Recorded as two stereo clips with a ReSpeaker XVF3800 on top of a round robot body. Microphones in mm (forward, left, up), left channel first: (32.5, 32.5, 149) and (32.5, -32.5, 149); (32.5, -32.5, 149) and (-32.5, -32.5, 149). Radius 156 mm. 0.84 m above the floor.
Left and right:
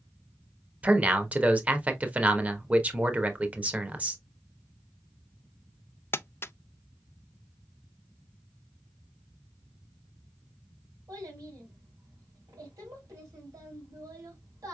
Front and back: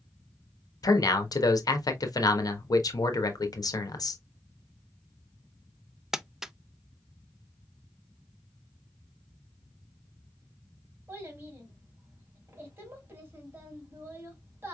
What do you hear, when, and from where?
0.8 s a man speaking: 25° right, 1.2 m
6.1 s crumpling: 100° left, 0.5 m
11.1 s a child speaking: 125° right, 3 m